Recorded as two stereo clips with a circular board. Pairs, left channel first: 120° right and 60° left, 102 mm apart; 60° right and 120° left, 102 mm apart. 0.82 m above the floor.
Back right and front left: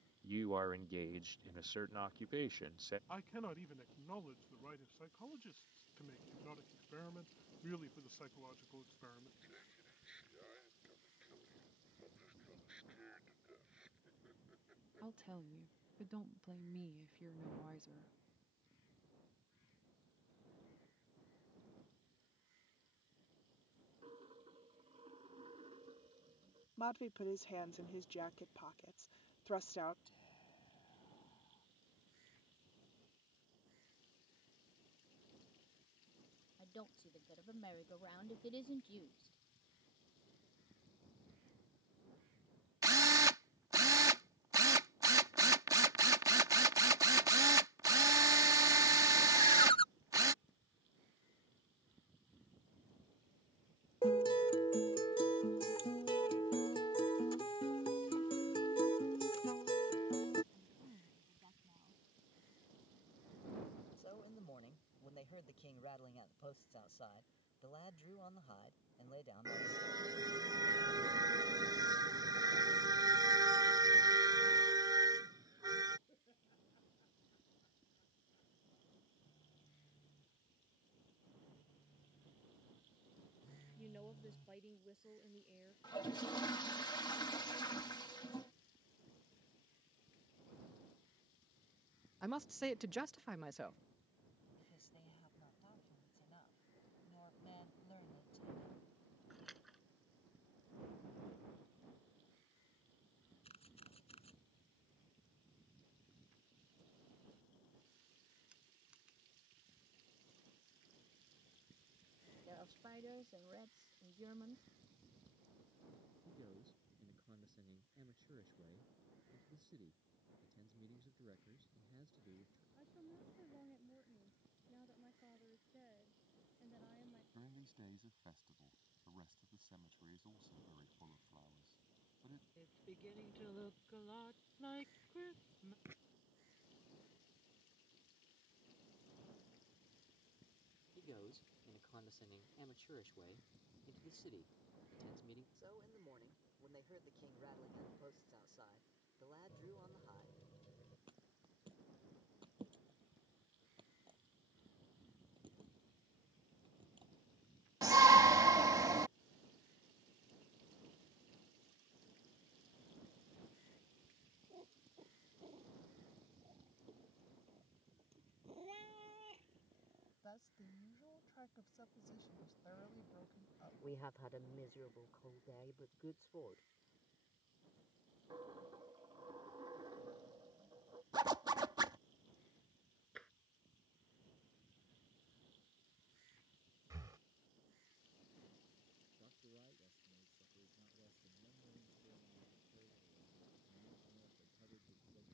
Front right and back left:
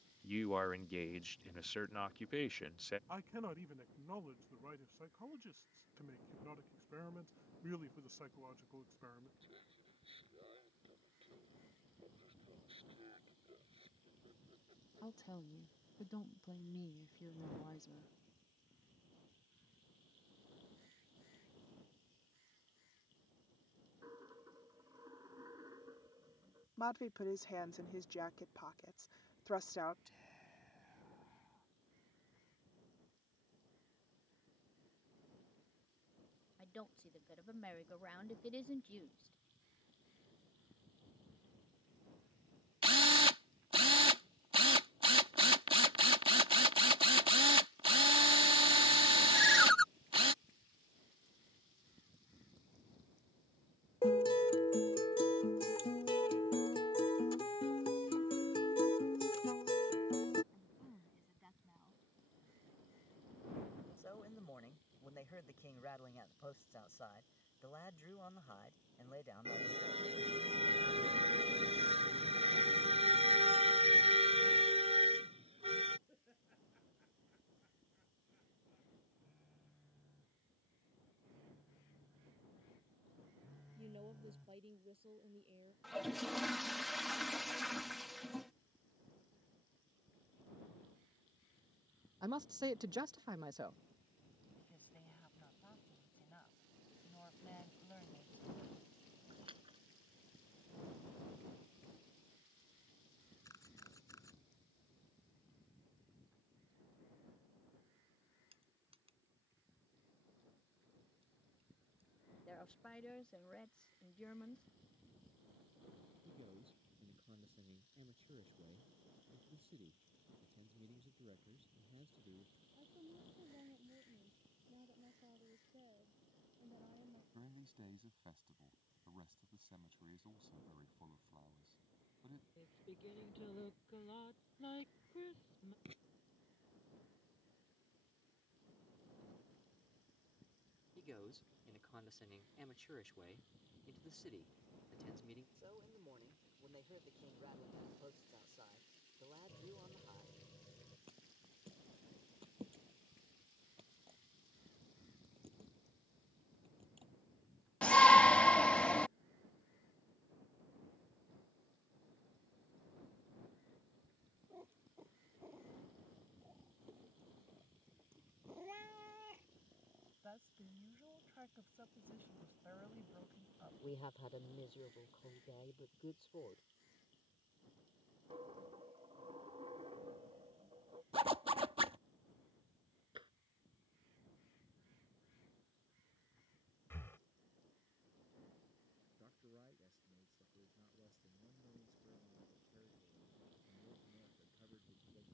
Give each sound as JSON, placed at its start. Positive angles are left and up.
{"t": 0.2, "sound": "a man speaking", "azimuth_deg": 25}
{"t": 3.1, "sound": "a man speaking", "azimuth_deg": 170}
{"t": 9.4, "sound": "laughter", "azimuth_deg": 140}
{"t": 15.0, "sound": "a woman speaking", "azimuth_deg": -15}
{"t": 24.0, "sound": "a dropped coin", "azimuth_deg": 65}
{"t": 26.8, "sound": "a woman speaking", "azimuth_deg": -110}
{"t": 30.1, "sound": "whispering", "azimuth_deg": -150}
{"t": 36.6, "sound": "a woman speaking", "azimuth_deg": -135}
{"t": 42.8, "sound": "a drill", "azimuth_deg": 110}
{"t": 49.3, "sound": "a ringtone", "azimuth_deg": -145}
{"t": 54.0, "sound": "a guitar", "azimuth_deg": -90}
{"t": 60.5, "sound": "a woman speaking", "azimuth_deg": 35}
{"t": 64.0, "sound": "a man speaking", "azimuth_deg": -125}
{"t": 69.5, "sound": "a car horn", "azimuth_deg": 110}
{"t": 76.1, "sound": "laughter", "azimuth_deg": -155}
{"t": 79.2, "sound": "a phone buzzing", "azimuth_deg": -155}
{"t": 83.8, "sound": "a woman speaking", "azimuth_deg": 145}
{"t": 85.8, "sound": "a toilet flushing", "azimuth_deg": -150}
{"t": 92.2, "sound": "a man speaking", "azimuth_deg": 145}
{"t": 94.6, "sound": "a woman speaking", "azimuth_deg": -135}
{"t": 99.3, "sound": "a splash", "azimuth_deg": 150}
{"t": 103.4, "sound": "a camera shutter", "azimuth_deg": -115}
{"t": 108.5, "sound": "crushing", "azimuth_deg": 140}
{"t": 112.5, "sound": "a woman speaking", "azimuth_deg": 20}
{"t": 116.2, "sound": "a man speaking", "azimuth_deg": 105}
{"t": 122.8, "sound": "a woman speaking", "azimuth_deg": 145}
{"t": 127.3, "sound": "a man speaking", "azimuth_deg": 90}
{"t": 132.6, "sound": "singing", "azimuth_deg": -40}
{"t": 135.8, "sound": "writing", "azimuth_deg": 125}
{"t": 140.9, "sound": "a man speaking", "azimuth_deg": -145}
{"t": 145.6, "sound": "a man speaking", "azimuth_deg": 100}
{"t": 149.5, "sound": "a microwave", "azimuth_deg": -115}
{"t": 151.1, "sound": "a thud", "azimuth_deg": 95}
{"t": 157.8, "sound": "a shout", "azimuth_deg": 15}
{"t": 164.5, "sound": "a cat meowing", "azimuth_deg": 50}
{"t": 170.2, "sound": "a woman speaking", "azimuth_deg": -170}
{"t": 173.8, "sound": "a man speaking", "azimuth_deg": -60}
{"t": 178.3, "sound": "a dropped coin", "azimuth_deg": 105}
{"t": 181.1, "sound": "a zipper", "azimuth_deg": 105}
{"t": 183.2, "sound": "tapping", "azimuth_deg": 155}
{"t": 186.9, "sound": "breathing", "azimuth_deg": 5}
{"t": 189.2, "sound": "a man speaking", "azimuth_deg": 65}